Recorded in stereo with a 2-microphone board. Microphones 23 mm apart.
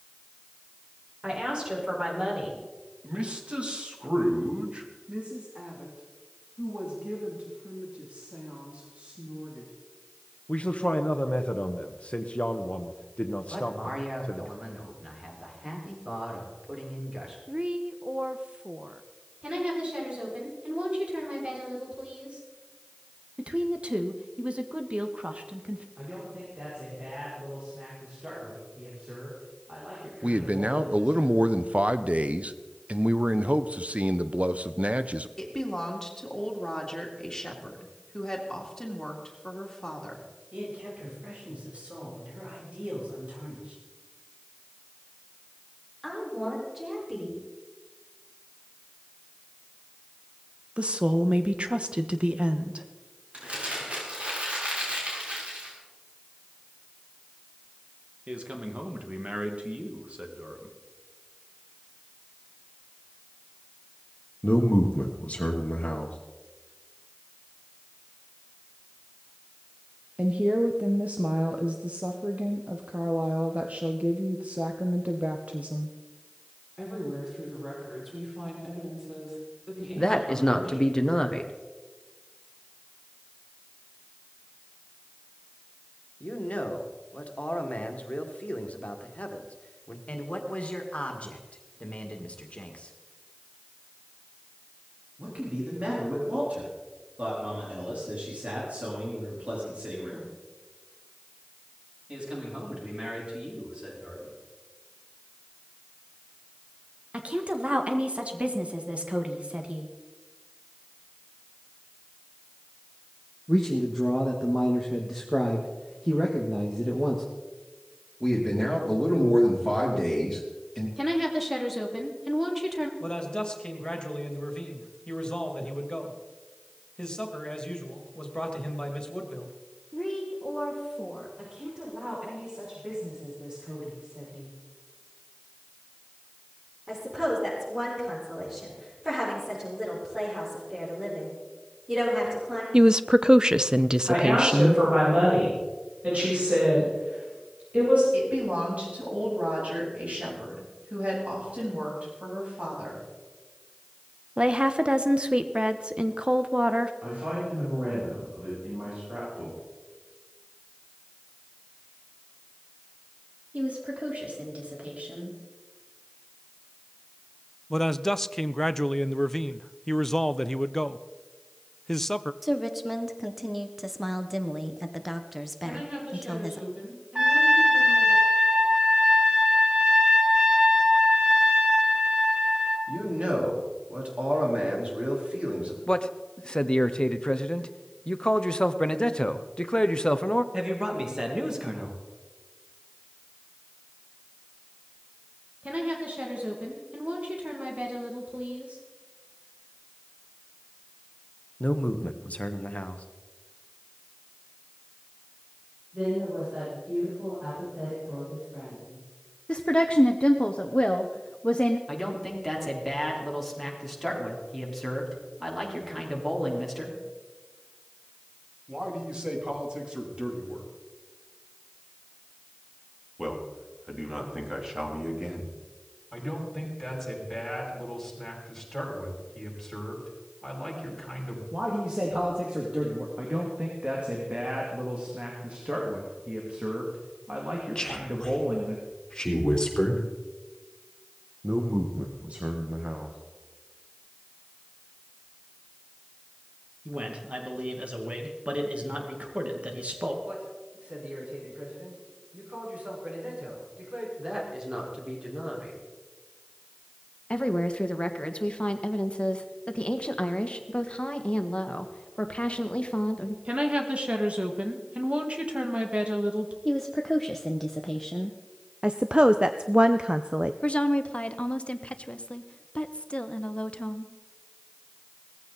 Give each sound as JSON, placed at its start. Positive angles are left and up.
{"t": 1.2, "sound": "a woman speaking", "side_deg": -45, "distance_m": 5.0}
{"t": 3.0, "sound": "a man speaking", "side_deg": -55, "distance_m": 3.0}
{"t": 5.1, "sound": "a woman speaking", "side_deg": -60, "distance_m": 3.0}
{"t": 10.5, "sound": "a man speaking", "side_deg": 60, "distance_m": 1.0}
{"t": 13.5, "sound": "a man speaking", "side_deg": -30, "distance_m": 5.0}
{"t": 17.5, "sound": "a woman speaking", "side_deg": -50, "distance_m": 1.1}
{"t": 19.4, "sound": "a woman speaking", "side_deg": -55, "distance_m": 6.0}
{"t": 23.4, "sound": "a woman speaking", "side_deg": -55, "distance_m": 1.6}
{"t": 26.0, "sound": "a man speaking", "side_deg": -65, "distance_m": 6.0}
{"t": 30.2, "sound": "a man speaking", "side_deg": -70, "distance_m": 0.7}
{"t": 35.4, "sound": "a woman speaking", "side_deg": 20, "distance_m": 3.0}
{"t": 40.5, "sound": "a man speaking", "side_deg": -85, "distance_m": 9.0}
{"t": 46.0, "sound": "a woman speaking", "side_deg": -10, "distance_m": 5.0}
{"t": 50.8, "sound": "a woman speaking", "side_deg": -55, "distance_m": 1.2}
{"t": 53.3, "sound": "crumpling", "side_deg": -65, "distance_m": 6.5}
{"t": 58.3, "sound": "a man speaking", "side_deg": -65, "distance_m": 2.0}
{"t": 64.4, "sound": "a man speaking", "side_deg": 80, "distance_m": 1.3}
{"t": 70.2, "sound": "a woman speaking", "side_deg": -80, "distance_m": 1.1}
{"t": 76.8, "sound": "a woman speaking", "side_deg": -20, "distance_m": 5.5}
{"t": 80.0, "sound": "a woman speaking", "side_deg": 25, "distance_m": 1.2}
{"t": 86.2, "sound": "a man speaking", "side_deg": 80, "distance_m": 1.7}
{"t": 90.1, "sound": "a man speaking", "side_deg": 65, "distance_m": 1.7}
{"t": 95.2, "sound": "a man speaking", "side_deg": -85, "distance_m": 4.0}
{"t": 102.1, "sound": "a man speaking", "side_deg": -50, "distance_m": 9.0}
{"t": 107.1, "sound": "a woman speaking", "side_deg": -60, "distance_m": 1.7}
{"t": 113.5, "sound": "a man speaking", "side_deg": 0, "distance_m": 1.6}
{"t": 118.2, "sound": "a man speaking", "side_deg": 0, "distance_m": 3.0}
{"t": 121.0, "sound": "a woman speaking", "side_deg": -5, "distance_m": 2.5}
{"t": 123.0, "sound": "a man speaking", "side_deg": 40, "distance_m": 2.5}
{"t": 129.9, "sound": "a woman speaking", "side_deg": 20, "distance_m": 2.5}
{"t": 131.4, "sound": "a woman speaking", "side_deg": -45, "distance_m": 6.5}
{"t": 136.9, "sound": "a woman speaking", "side_deg": -25, "distance_m": 4.5}
{"t": 142.7, "sound": "a woman speaking", "side_deg": -30, "distance_m": 0.6}
{"t": 144.1, "sound": "a woman speaking", "side_deg": -70, "distance_m": 8.5}
{"t": 148.1, "sound": "a woman speaking", "side_deg": -85, "distance_m": 9.0}
{"t": 154.4, "sound": "a woman speaking", "side_deg": -45, "distance_m": 1.1}
{"t": 157.0, "sound": "a woman speaking", "side_deg": -75, "distance_m": 8.5}
{"t": 163.5, "sound": "a woman speaking", "side_deg": -85, "distance_m": 4.0}
{"t": 167.7, "sound": "a man speaking", "side_deg": 15, "distance_m": 0.6}
{"t": 172.4, "sound": "a woman speaking", "side_deg": -5, "distance_m": 1.1}
{"t": 175.6, "sound": "a woman speaking", "side_deg": -70, "distance_m": 9.0}
{"t": 177.2, "sound": "a trumpet", "side_deg": -35, "distance_m": 4.0}
{"t": 182.9, "sound": "a man speaking", "side_deg": -65, "distance_m": 4.0}
{"t": 185.9, "sound": "a man speaking", "side_deg": 35, "distance_m": 0.8}
{"t": 190.5, "sound": "a man speaking", "side_deg": -30, "distance_m": 2.5}
{"t": 195.6, "sound": "a woman speaking", "side_deg": -85, "distance_m": 2.5}
{"t": 201.6, "sound": "a man speaking", "side_deg": 75, "distance_m": 1.1}
{"t": 205.9, "sound": "a woman speaking", "side_deg": -75, "distance_m": 7.5}
{"t": 209.5, "sound": "a woman speaking", "side_deg": 45, "distance_m": 0.9}
{"t": 211.9, "sound": "a man speaking", "side_deg": 0, "distance_m": 4.0}
{"t": 218.7, "sound": "a man speaking", "side_deg": -40, "distance_m": 3.0}
{"t": 223.2, "sound": "a man speaking", "side_deg": -25, "distance_m": 3.5}
{"t": 226.1, "sound": "a man speaking", "side_deg": 10, "distance_m": 5.5}
{"t": 231.5, "sound": "a man speaking", "side_deg": -50, "distance_m": 2.5}
{"t": 233.2, "sound": "a man speaking", "side_deg": -65, "distance_m": 2.5}
{"t": 237.8, "sound": "a man speaking", "side_deg": 30, "distance_m": 3.5}
{"t": 241.4, "sound": "a man speaking", "side_deg": -75, "distance_m": 1.6}
{"t": 246.8, "sound": "a man speaking", "side_deg": -70, "distance_m": 2.0}
{"t": 250.2, "sound": "a man speaking", "side_deg": -85, "distance_m": 5.0}
{"t": 254.2, "sound": "a woman speaking", "side_deg": -35, "distance_m": 4.5}
{"t": 257.3, "sound": "a woman speaking", "side_deg": 50, "distance_m": 1.4}
{"t": 263.4, "sound": "a woman speaking", "side_deg": -60, "distance_m": 2.0}
{"t": 266.6, "sound": "a woman speaking", "side_deg": 10, "distance_m": 0.9}
{"t": 268.8, "sound": "a woman speaking", "side_deg": -45, "distance_m": 0.5}
{"t": 270.6, "sound": "a woman speaking", "side_deg": 60, "distance_m": 0.9}